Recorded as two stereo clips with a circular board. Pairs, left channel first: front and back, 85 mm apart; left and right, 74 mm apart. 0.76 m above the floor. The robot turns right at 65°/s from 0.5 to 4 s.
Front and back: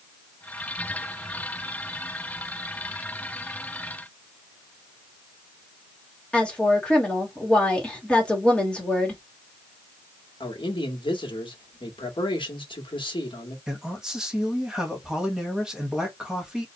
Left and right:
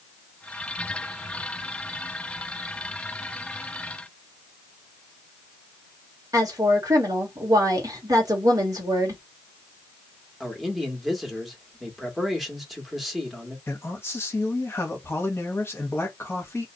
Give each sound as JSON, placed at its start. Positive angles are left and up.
{"t": 6.3, "sound": "a woman speaking", "azimuth_deg": -75, "distance_m": 1.5}
{"t": 10.4, "sound": "a man speaking", "azimuth_deg": -5, "distance_m": 1.2}
{"t": 13.7, "sound": "a man speaking", "azimuth_deg": 105, "distance_m": 1.1}